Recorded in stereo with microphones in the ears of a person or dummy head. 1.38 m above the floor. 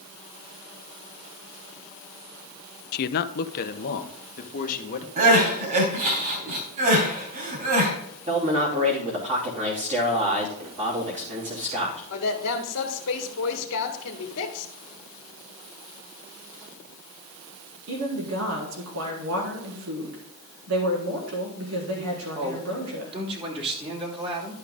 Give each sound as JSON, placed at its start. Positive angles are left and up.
{"t": 2.9, "sound": "a man speaking", "side_deg": 50, "distance_m": 0.6}
{"t": 5.2, "sound": "crying", "side_deg": -45, "distance_m": 2.5}
{"t": 8.3, "sound": "a man speaking", "side_deg": -35, "distance_m": 2.5}
{"t": 12.1, "sound": "a woman speaking", "side_deg": 65, "distance_m": 1.8}
{"t": 17.9, "sound": "a woman speaking", "side_deg": -75, "distance_m": 3.5}
{"t": 22.4, "sound": "a man speaking", "side_deg": -30, "distance_m": 3.0}